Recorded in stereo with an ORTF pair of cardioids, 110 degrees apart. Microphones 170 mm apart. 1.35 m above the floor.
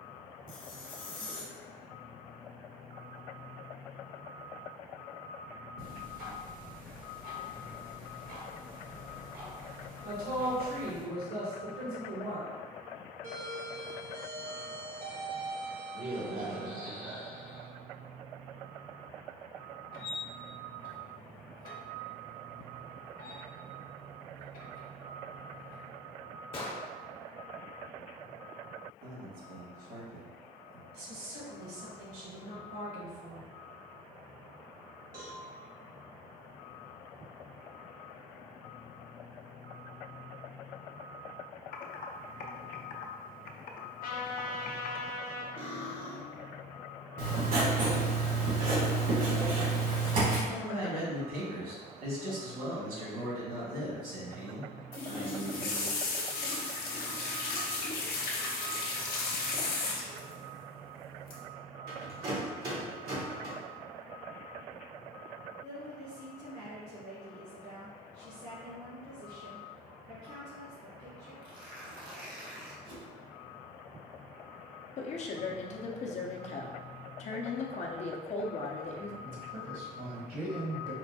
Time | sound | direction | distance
0.5 | a zipper | 30° left | 1.0 m
5.8 | ticking | 65° right | 1.2 m
10.0 | a woman speaking | 65° right | 1.2 m
13.2 | a doorbell | 60° right | 1.1 m
19.9 | a squeak | 55° left | 0.9 m
26.5 | an explosion | 30° left | 0.8 m
29.0 | a man speaking | 70° right | 1.8 m
30.9 | a woman speaking | 65° right | 1.5 m
35.1 | a cowbell | 55° right | 1.4 m
41.7 | typing on a keyboard | 55° left | 0.5 m
44.0 | a trumpet | 55° left | 0.8 m
45.6 | cutlery clinking | 65° right | 1.9 m
47.2 | writing | 65° right | 1.7 m
50.5 | a man speaking | 70° right | 1.9 m
54.9 | a running tap | 65° left | 0.9 m
61.9 | a rattle | 70° right | 1.2 m
65.6 | a woman speaking | 65° right | 1.3 m
71.4 | tearing paper | 65° right | 0.9 m
72.8 | a whoosh | 35° right | 1.0 m
75.0 | a woman speaking | 45° left | 0.6 m
79.2 | a man speaking | 55° right | 1.3 m